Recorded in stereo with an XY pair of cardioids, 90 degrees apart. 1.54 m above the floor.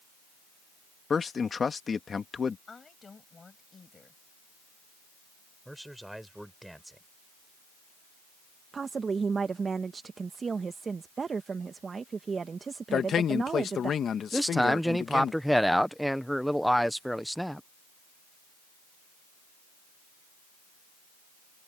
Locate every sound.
1.1 s a man speaking: 40° left
2.7 s a woman speaking: 35° left
5.7 s a man speaking: 5° right
8.7 s a woman speaking: 40° right
12.9 s a man speaking: 60° left
14.3 s a man speaking: straight ahead